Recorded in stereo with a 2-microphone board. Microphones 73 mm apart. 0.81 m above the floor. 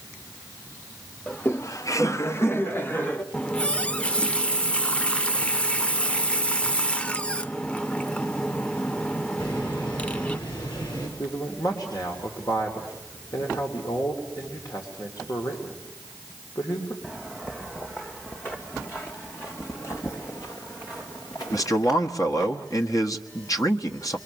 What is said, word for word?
We've learned much now of the Bible and of how the Old and New Testaments were written. But who... Mister Longfellow, in his drinking song,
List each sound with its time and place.
1.3 s laughter: 20° left (ahead or behind), 0.7 m; by 3.2 s 25° left (ahead or behind), 1.9 m
3.3 s a running tap: 15° left (ahead or behind), 0.5 m
9.4 s a bird: 90° left, 6 m
11.2 s a man speaking: 60° left (ahead or behind), 3 m
17.0 s footsteps: 10° left (ahead or behind), 3 m; by 22.5 s 60° left (ahead or behind), 4 m
21.5 s a man speaking: 55° left (ahead or behind), 1.5 m